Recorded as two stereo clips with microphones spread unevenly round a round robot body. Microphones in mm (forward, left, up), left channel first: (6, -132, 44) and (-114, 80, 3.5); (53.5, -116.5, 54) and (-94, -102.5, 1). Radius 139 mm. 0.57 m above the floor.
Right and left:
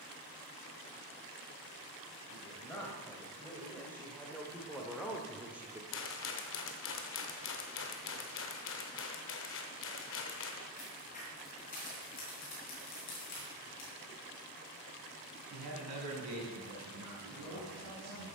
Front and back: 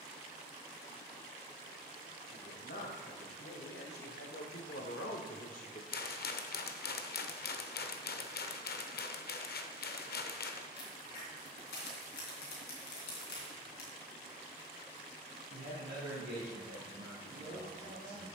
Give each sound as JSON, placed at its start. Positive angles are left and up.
{"t": 2.3, "sound": "a man speaking", "azimuth_deg": 20, "distance_m": 2.5}
{"t": 5.9, "sound": "a rattle", "azimuth_deg": -15, "distance_m": 1.0}
{"t": 10.8, "sound": "a crack", "azimuth_deg": 0, "distance_m": 3.5}
{"t": 15.5, "sound": "a man speaking", "azimuth_deg": 115, "distance_m": 4.5}
{"t": 17.2, "sound": "a man speaking", "azimuth_deg": 130, "distance_m": 5.5}